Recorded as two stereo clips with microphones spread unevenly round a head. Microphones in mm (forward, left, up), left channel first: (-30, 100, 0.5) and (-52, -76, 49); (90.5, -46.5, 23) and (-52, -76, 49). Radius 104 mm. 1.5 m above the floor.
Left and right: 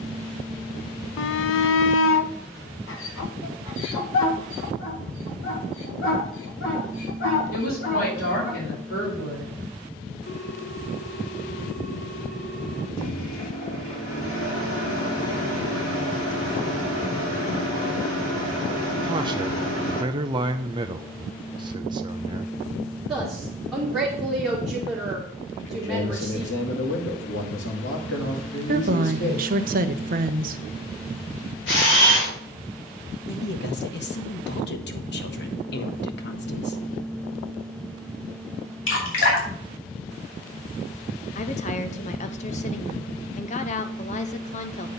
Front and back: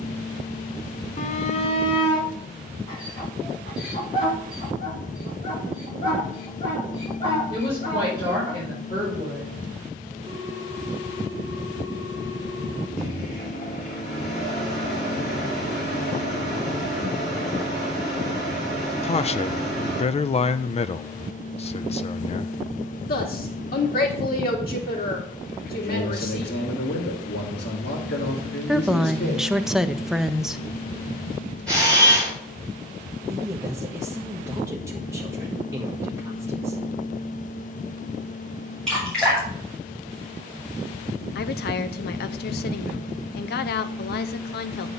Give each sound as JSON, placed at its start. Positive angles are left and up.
{"t": 1.2, "sound": "a shout", "azimuth_deg": 60, "distance_m": 0.5}
{"t": 7.5, "sound": "a woman speaking", "azimuth_deg": 90, "distance_m": 4.5}
{"t": 10.3, "sound": "a ringtone", "azimuth_deg": 115, "distance_m": 3.5}
{"t": 13.0, "sound": "a microwave", "azimuth_deg": 65, "distance_m": 2.5}
{"t": 19.0, "sound": "a man speaking", "azimuth_deg": -20, "distance_m": 0.6}
{"t": 23.1, "sound": "a woman speaking", "azimuth_deg": -10, "distance_m": 2.0}
{"t": 25.5, "sound": "a man speaking", "azimuth_deg": 50, "distance_m": 2.5}
{"t": 28.7, "sound": "a woman speaking", "azimuth_deg": -90, "distance_m": 0.6}
{"t": 31.7, "sound": "a camera shutter", "azimuth_deg": 100, "distance_m": 4.5}
{"t": 33.2, "sound": "a woman speaking", "azimuth_deg": 115, "distance_m": 1.3}
{"t": 38.9, "sound": "dripping", "azimuth_deg": 100, "distance_m": 3.5}
{"t": 41.4, "sound": "a woman speaking", "azimuth_deg": 30, "distance_m": 0.6}